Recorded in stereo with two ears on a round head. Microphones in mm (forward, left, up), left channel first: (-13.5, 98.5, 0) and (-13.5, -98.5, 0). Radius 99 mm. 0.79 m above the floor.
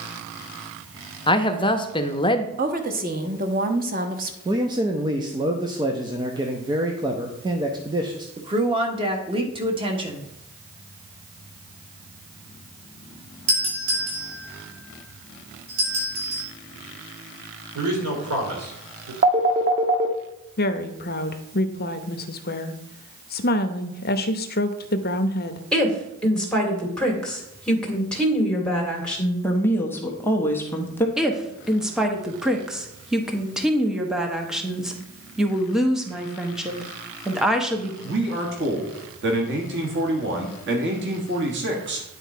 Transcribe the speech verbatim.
I have thus been led over the scene, the warm sound of... Williamson and Lease load the sledges and are getting very clever and expeditious. The crew on deck leap to attention. There is no promise. Very proud, replied Missus Ware, smiling as she stroked the brown head. If, in spite of the pricks, you continue your bad action, her meals were always from the... If, in spite of the pricks, you continue your bad actions, you will lose my friendship, and I shall be... We are told that in eighteen forty-one and eighteen forty-six,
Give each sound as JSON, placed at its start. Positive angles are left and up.
{"t": 1.3, "sound": "a man speaking", "side_deg": 20, "distance_m": 0.5}
{"t": 2.6, "sound": "a woman speaking", "side_deg": -40, "distance_m": 0.9}
{"t": 4.5, "sound": "a man speaking", "side_deg": -20, "distance_m": 0.7}
{"t": 8.4, "sound": "a woman speaking", "side_deg": -25, "distance_m": 1.1}
{"t": 13.5, "sound": "a doorbell", "side_deg": -65, "distance_m": 4.5}
{"t": 17.8, "sound": "a man speaking", "side_deg": -75, "distance_m": 3.0}
{"t": 19.2, "sound": "a phone ringing", "side_deg": -35, "distance_m": 0.8}
{"t": 20.6, "sound": "a woman speaking", "side_deg": 45, "distance_m": 0.7}
{"t": 25.7, "sound": "a woman speaking", "side_deg": 5, "distance_m": 2.0}
{"t": 29.4, "sound": "a woman speaking", "side_deg": 10, "distance_m": 1.0}
{"t": 31.2, "sound": "a woman speaking", "side_deg": 0, "distance_m": 1.1}
{"t": 38.0, "sound": "a man speaking", "side_deg": -55, "distance_m": 1.6}